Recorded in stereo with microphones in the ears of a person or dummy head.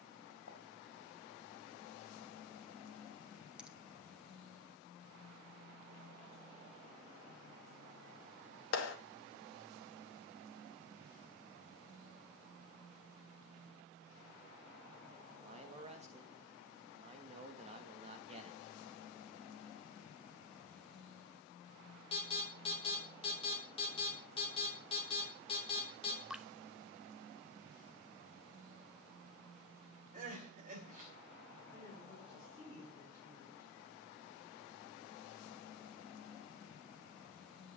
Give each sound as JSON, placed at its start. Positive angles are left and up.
{"t": 0.5, "sound": "a pop", "side_deg": 65, "distance_m": 5.0}
{"t": 3.6, "sound": "a finger snap", "side_deg": -5, "distance_m": 1.3}
{"t": 8.7, "sound": "a clap", "side_deg": 70, "distance_m": 2.0}
{"t": 15.3, "sound": "a man speaking", "side_deg": -40, "distance_m": 1.9}
{"t": 22.1, "sound": "an alarm", "side_deg": 30, "distance_m": 3.0}
{"t": 26.3, "sound": "dripping", "side_deg": -5, "distance_m": 0.6}
{"t": 30.1, "sound": "crying", "side_deg": -45, "distance_m": 3.0}
{"t": 31.7, "sound": "a woman speaking", "side_deg": 15, "distance_m": 3.5}